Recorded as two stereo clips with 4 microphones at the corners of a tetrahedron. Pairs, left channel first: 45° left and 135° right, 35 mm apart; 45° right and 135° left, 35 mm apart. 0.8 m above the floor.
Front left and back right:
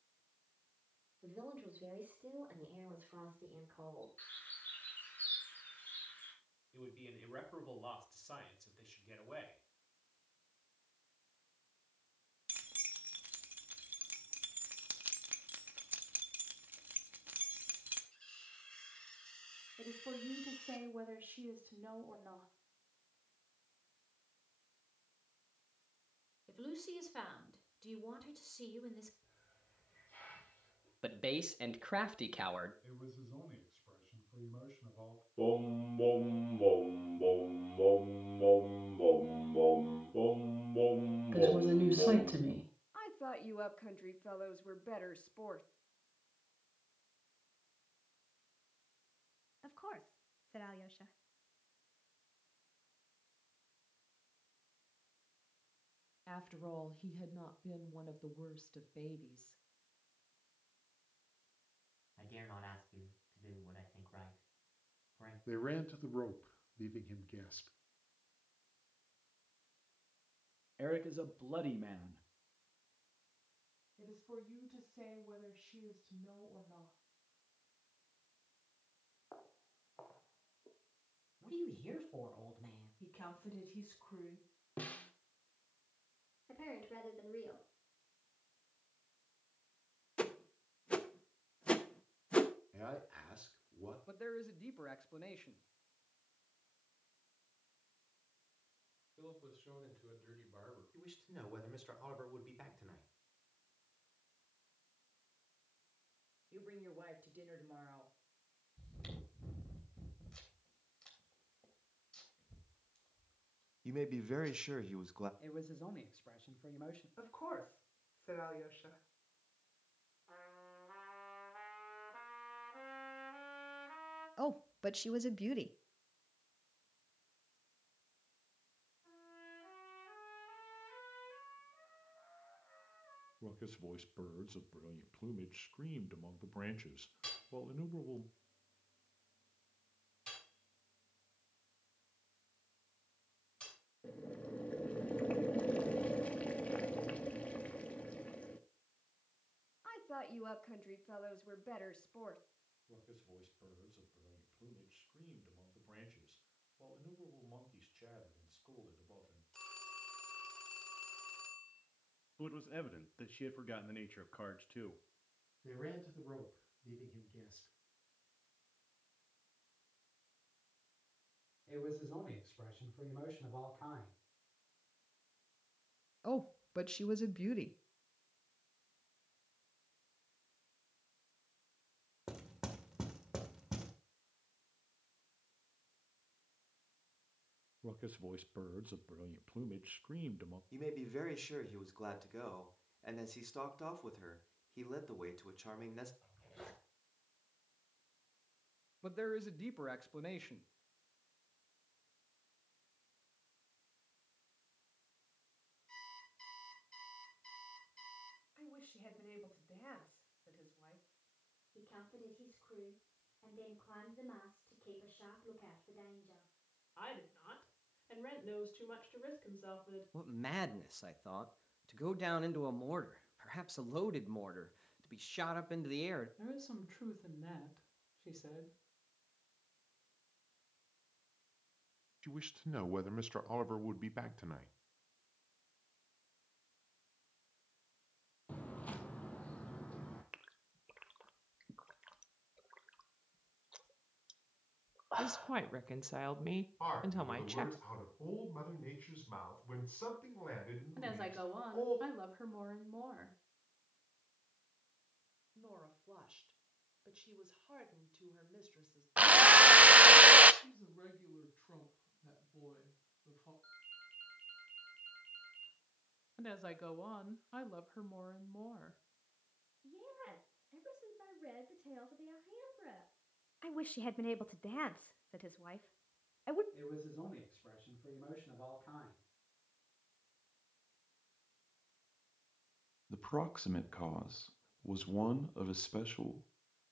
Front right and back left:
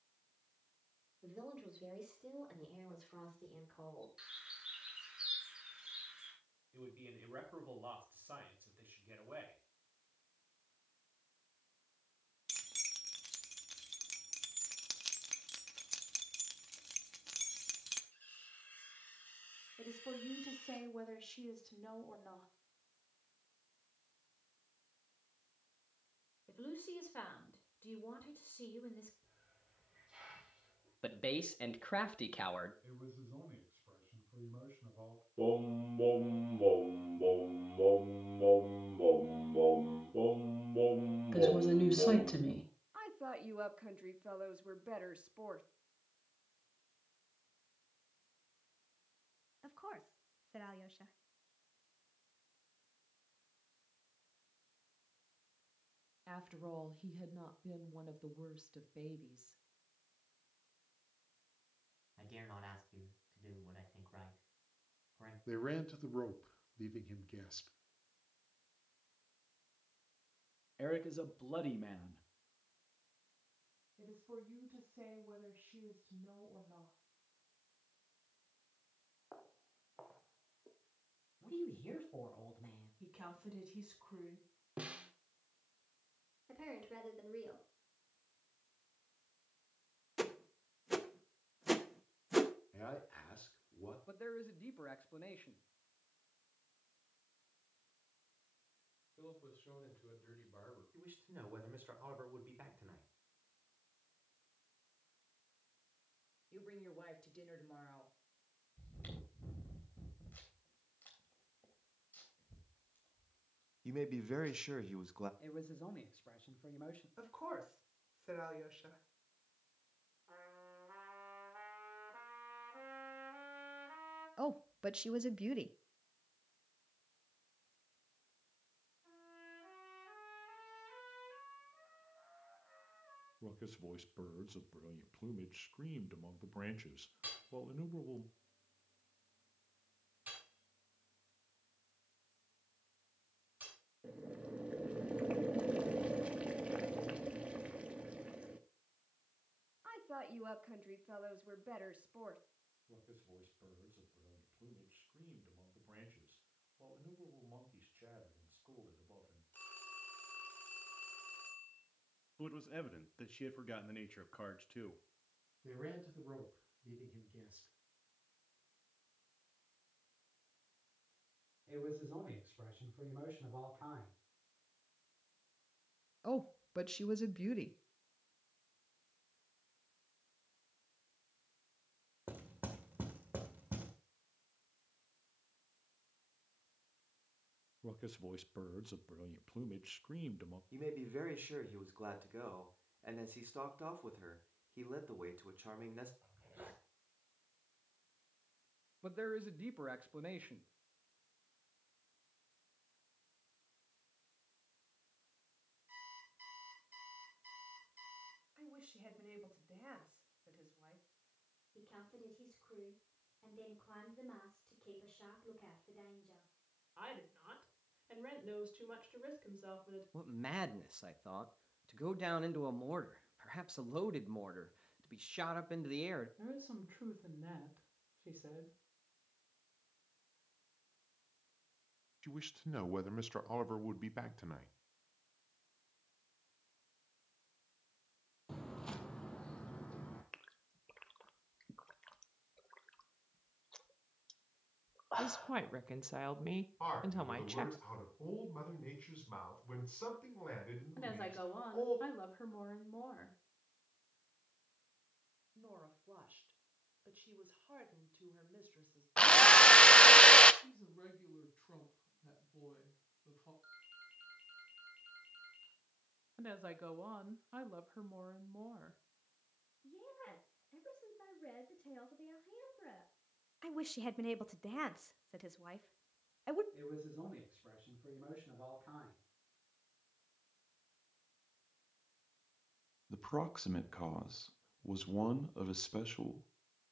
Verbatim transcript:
The village was very still and the air was frosty and cold. It would be an irreparable loss to science if they should get away. It is for you to say whether she is to know or not. If Lucy is found, do you want her to see you in this... But base and crafty coward... It was his only expression for emotion of all... Bum bum bum bum bum bum bum bum bum bum. This was a new sight to me. I thought you upcountry fellows were better sport. Of course, said Alyosha. After all, he had not been one of the worst of babies. I dare not ask you to do what I think right. For I... They ran to the rope, leaving him gasping. Eric is a bloody man. It is for you to say whether she is to know or not. What are you here for, old man? He comforted his crew. Apparent rather than real. May I ask what? But there is a deeper explanation. Philip was shown into a dirty barber. He wished to know whether Mister Oliver would be back tonight. You bring your wife to dinner tomorrow. You may be very sure he was glad. It was his only expression for emotion. Of course, said Alyosha. Oh, but she was a beauty. Raucous-voiced birds of brilliant plumage screamed among the branches, while innumerable... I thought you upcountry fellows were better sport. Raucous-voiced birds of brilliant plumage screamed among the branches, while innumerable monkeys chattered and scolded above him. It was evident that she had forgotten the nature of cards, too. They ran to the rope, leaving him gasping. It was his only expression for emotion of all kinds. Oh, but she was a beauty. Raucous-voiced birds of brilliant plumage screamed among... You may be very sure he was glad to go, and as he stalked off with her, he led the way to a charming nest... But there is a deeper explanation. I wish she had been able to dance, said his wife. He comforted his crew, and then climbed the mast to keep a sharp lookout for danger. I did not, and Rent knows too much to risk himself with. What madness, I thought, to go down into a mortar, perhaps a loaded mortar, to be shot up into the air. There is some truth in that, she said. She wished to know whether Mister Oliver would be back tonight. This quite reconciled me Hark, until my checks out of old Mother Nature's mouth when something landed in the And as I go on, old... I love her more and more. Nora flushed, but she was hardened to her mistress's. He's a regular trump, that boy of ho- And as I go on, I love her more and more. Yes, ever since I read the Tales of the Alhambra. I wish she had been able to dance, said his wife. I would... It was his only expression for emotion of all kinds. The proximate cause was one of especial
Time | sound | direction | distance
1.2 | a woman speaking | straight behind | 3 m
4.2 | a bird | 65° left | 4.5 m
6.7 | a man speaking | 120° left | 3.5 m
12.5 | keys jangling | 140° right | 0.9 m
18.1 | cutlery clinking | 20° right | 2 m
19.8 | a woman speaking | 125° right | 2.5 m
26.5 | a woman speaking | 45° right | 2.5 m
29.2 | a hiss | 70° left | 5 m
31.0 | a man speaking | 80° right | 1.2 m
32.8 | a man speaking | 135° left | 7 m
35.4 | singing | 110° left | 6 m
41.3 | a woman speaking | 120° right | 3.5 m
42.9 | a woman speaking | 85° left | 1.1 m
49.6 | a woman speaking | 70° left | 0.9 m
56.3 | a woman speaking | 80° left | 1.3 m
62.2 | a man speaking | 60° left | 5 m
65.5 | a man speaking | 15° left | 1.2 m
70.8 | a man speaking | 110° right | 1.3 m
74.0 | a woman speaking | 135° left | 5 m
79.3 | footsteps | 25° left | 2.5 m
81.4 | a woman speaking | 20° right | 4 m
83.0 | a woman speaking | 70° left | 6 m
84.8 | a snare drum | 80° left | 1.2 m
86.5 | a woman speaking | 75° left | 3 m
90.2 | a whoosh | 50° left | 0.9 m
92.7 | a man speaking | 85° right | 2.5 m
94.1 | a man speaking | 20° right | 1.1 m
99.2 | a man speaking | 40° right | 3 m
100.9 | a man speaking | 135° left | 3.5 m
106.5 | a woman speaking | 110° right | 3 m
108.8 | chewing | 20° right | 3.5 m
113.8 | a man speaking | 175° right | 0.8 m
115.4 | a man speaking | 10° right | 1.3 m
117.2 | a woman speaking | 60° left | 2.5 m
120.3 | a trumpet | 140° left | 2.5 m
124.4 | a woman speaking | 135° left | 0.6 m
129.0 | a trumpet | 50° left | 5.5 m
133.4 | a man speaking | 45° left | 0.9 m
137.2 | hammering | 105° left | 7.5 m
144.0 | boiling | 85° left | 0.9 m
149.8 | a woman speaking | 95° left | 1.3 m
152.9 | a man speaking | 145° left | 4 m
159.5 | a phone ringing | 35° right | 5 m
162.4 | a man speaking | 10° left | 0.8 m
165.6 | a man speaking | 90° left | 5.5 m
171.7 | a man speaking | 105° left | 7.5 m
176.2 | a woman speaking | 10° left | 0.5 m
182.3 | knocking | 150° left | 2.0 m
187.8 | a man speaking | 145° right | 0.7 m
190.7 | a man speaking | 125° left | 1.8 m
196.2 | a zipper | 115° left | 4 m
199.0 | a man speaking | 125° left | 1.0 m
205.9 | an alarm clock | 105° left | 6 m
208.6 | a woman speaking | 80° left | 3.5 m
211.8 | a woman speaking | 20° left | 3 m
217.0 | a woman speaking | 80° left | 3.5 m
220.1 | a man speaking | 130° left | 0.7 m
226.4 | a woman speaking | 120° left | 2.5 m
232.2 | a man speaking | 160° right | 0.6 m
238.5 | footsteps | 35° left | 1.1 m
240.3 | a gasp | 105° right | 0.6 m
245.2 | a woman speaking | 170° left | 0.7 m
246.8 | a man speaking | 5° left | 6 m
251.0 | a woman speaking | 75° right | 2.5 m
255.6 | a woman speaking | 160° left | 2.5 m
259.2 | a drill | 100° right | 0.6 m
260.6 | a woman speaking | 5° left | 5.5 m
263.6 | a ringtone | 90° left | 4.5 m
266.4 | a woman speaking | 110° left | 0.8 m
269.8 | a woman speaking | 80° right | 1.6 m
273.6 | a woman speaking | 35° left | 0.7 m
276.7 | a man speaking | 85° left | 7.5 m
283.1 | a man speaking | 10° left | 0.9 m